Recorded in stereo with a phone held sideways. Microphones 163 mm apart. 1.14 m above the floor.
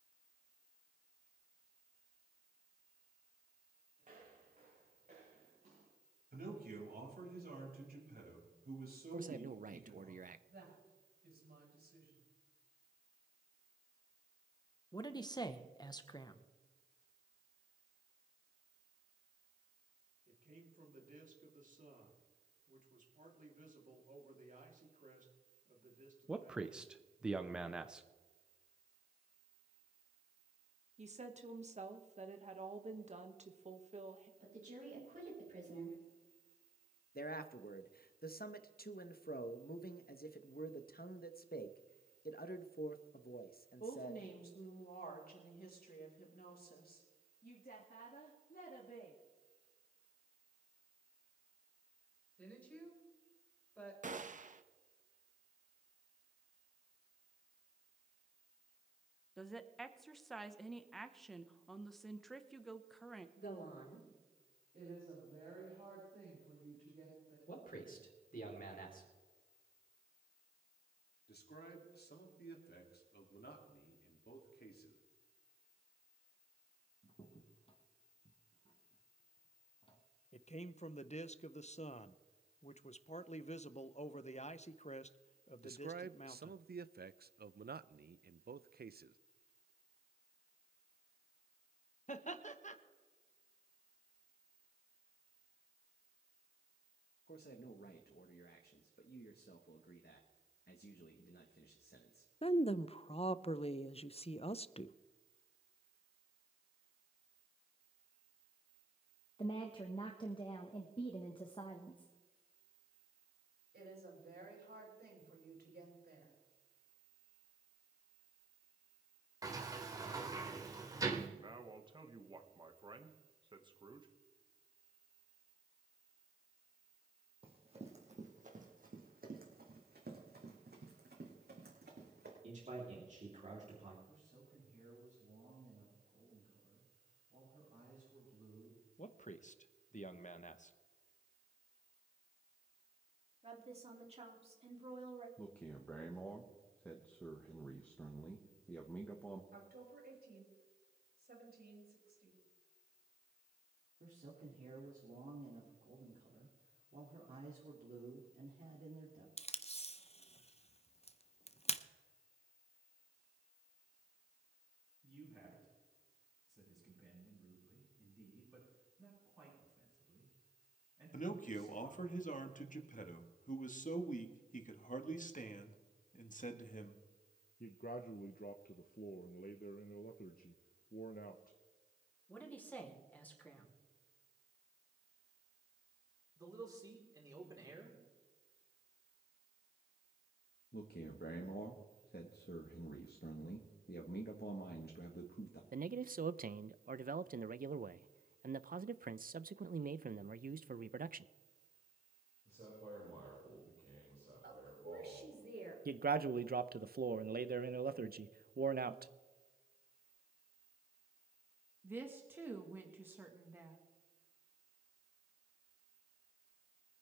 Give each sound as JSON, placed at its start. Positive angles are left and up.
{"t": 4.0, "sound": "footsteps", "side_deg": -55, "distance_m": 5.0}
{"t": 6.3, "sound": "a man speaking", "side_deg": -70, "distance_m": 6.0}
{"t": 9.1, "sound": "a man speaking", "side_deg": -55, "distance_m": 0.5}
{"t": 10.5, "sound": "a woman speaking", "side_deg": -80, "distance_m": 7.5}
{"t": 14.9, "sound": "a man speaking", "side_deg": 25, "distance_m": 1.0}
{"t": 20.3, "sound": "a man speaking", "side_deg": -55, "distance_m": 3.0}
{"t": 26.3, "sound": "a man speaking", "side_deg": -5, "distance_m": 0.7}
{"t": 31.0, "sound": "a woman speaking", "side_deg": -45, "distance_m": 1.5}
{"t": 34.4, "sound": "a woman speaking", "side_deg": -50, "distance_m": 8.0}
{"t": 37.1, "sound": "a man speaking", "side_deg": 70, "distance_m": 0.9}
{"t": 43.8, "sound": "a woman speaking", "side_deg": 65, "distance_m": 4.5}
{"t": 47.4, "sound": "a woman speaking", "side_deg": 60, "distance_m": 2.0}
{"t": 52.4, "sound": "a woman speaking", "side_deg": 10, "distance_m": 4.5}
{"t": 54.0, "sound": "a gunshot", "side_deg": -50, "distance_m": 0.8}
{"t": 59.4, "sound": "a woman speaking", "side_deg": 0, "distance_m": 1.1}
{"t": 63.4, "sound": "a woman speaking", "side_deg": 80, "distance_m": 4.0}
{"t": 64.7, "sound": "a woman speaking", "side_deg": -40, "distance_m": 7.0}
{"t": 67.5, "sound": "a man speaking", "side_deg": 60, "distance_m": 3.5}
{"t": 71.3, "sound": "a man speaking", "side_deg": 80, "distance_m": 2.5}
{"t": 77.0, "sound": "a crack", "side_deg": 35, "distance_m": 1.9}
{"t": 80.3, "sound": "a man speaking", "side_deg": 45, "distance_m": 0.6}
{"t": 85.6, "sound": "a man speaking", "side_deg": -70, "distance_m": 0.5}
{"t": 92.1, "sound": "laughter", "side_deg": 50, "distance_m": 1.2}
{"t": 97.3, "sound": "a man speaking", "side_deg": 80, "distance_m": 1.2}
{"t": 102.4, "sound": "a woman speaking", "side_deg": 40, "distance_m": 0.5}
{"t": 109.4, "sound": "a woman speaking", "side_deg": 30, "distance_m": 1.2}
{"t": 113.7, "sound": "a woman speaking", "side_deg": -85, "distance_m": 6.5}
{"t": 119.4, "sound": "a sliding door", "side_deg": -20, "distance_m": 1.8}
{"t": 121.4, "sound": "a man speaking", "side_deg": -30, "distance_m": 1.4}
{"t": 127.4, "sound": "running footsteps", "side_deg": -35, "distance_m": 3.0}
{"t": 132.4, "sound": "a man speaking", "side_deg": -45, "distance_m": 3.0}
{"t": 134.1, "sound": "a man speaking", "side_deg": -50, "distance_m": 8.0}
{"t": 139.0, "sound": "a man speaking", "side_deg": 50, "distance_m": 0.9}
{"t": 143.4, "sound": "a woman speaking", "side_deg": -40, "distance_m": 3.0}
{"t": 145.4, "sound": "a man speaking", "side_deg": 10, "distance_m": 1.3}
{"t": 149.5, "sound": "a woman speaking", "side_deg": -75, "distance_m": 6.0}
{"t": 154.0, "sound": "a man speaking", "side_deg": -60, "distance_m": 2.5}
{"t": 159.4, "sound": "tape being pulled", "side_deg": 40, "distance_m": 0.7}
{"t": 165.0, "sound": "a man speaking", "side_deg": -20, "distance_m": 7.5}
{"t": 171.1, "sound": "a man speaking", "side_deg": 50, "distance_m": 1.4}
{"t": 177.6, "sound": "a man speaking", "side_deg": 65, "distance_m": 0.8}
{"t": 182.3, "sound": "a man speaking", "side_deg": 10, "distance_m": 2.5}
{"t": 186.4, "sound": "a man speaking", "side_deg": -20, "distance_m": 4.0}
{"t": 190.7, "sound": "a man speaking", "side_deg": 80, "distance_m": 1.2}
{"t": 195.7, "sound": "a man speaking", "side_deg": -60, "distance_m": 0.5}
{"t": 202.4, "sound": "a man speaking", "side_deg": -45, "distance_m": 5.5}
{"t": 204.4, "sound": "a woman speaking", "side_deg": -80, "distance_m": 4.0}
{"t": 205.8, "sound": "a man speaking", "side_deg": -65, "distance_m": 0.6}
{"t": 211.8, "sound": "a woman speaking", "side_deg": -15, "distance_m": 1.5}